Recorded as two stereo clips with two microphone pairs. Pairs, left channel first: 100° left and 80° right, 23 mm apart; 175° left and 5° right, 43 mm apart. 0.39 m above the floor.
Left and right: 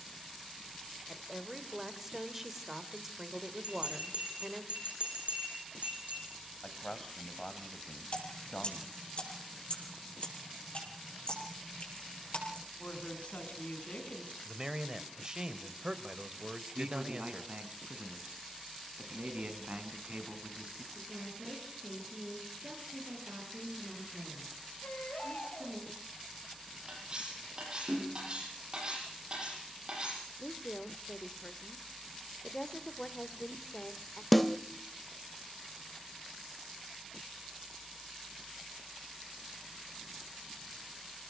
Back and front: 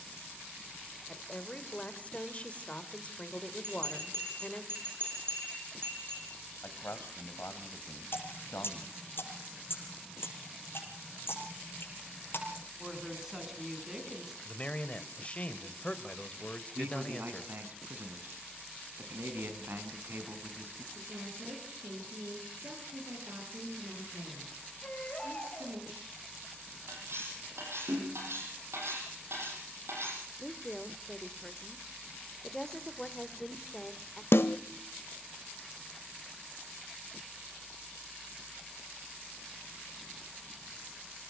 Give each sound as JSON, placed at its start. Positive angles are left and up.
{"t": 1.1, "sound": "a woman speaking", "azimuth_deg": -145, "distance_m": 1.7}
{"t": 3.6, "sound": "a bell", "azimuth_deg": -40, "distance_m": 5.0}
{"t": 6.6, "sound": "a man speaking", "azimuth_deg": 165, "distance_m": 2.0}
{"t": 8.1, "sound": "dripping", "azimuth_deg": 145, "distance_m": 6.0}
{"t": 12.8, "sound": "a woman speaking", "azimuth_deg": 80, "distance_m": 4.5}
{"t": 14.4, "sound": "a man speaking", "azimuth_deg": -130, "distance_m": 1.4}
{"t": 16.8, "sound": "a man speaking", "azimuth_deg": -40, "distance_m": 3.0}
{"t": 20.9, "sound": "a woman speaking", "azimuth_deg": -30, "distance_m": 8.5}
{"t": 24.8, "sound": "a baby crying", "azimuth_deg": 115, "distance_m": 4.5}
{"t": 26.9, "sound": "cutlery clinking", "azimuth_deg": -20, "distance_m": 10.0}
{"t": 30.4, "sound": "a woman speaking", "azimuth_deg": 105, "distance_m": 1.0}
{"t": 34.3, "sound": "a snare drum", "azimuth_deg": -170, "distance_m": 0.5}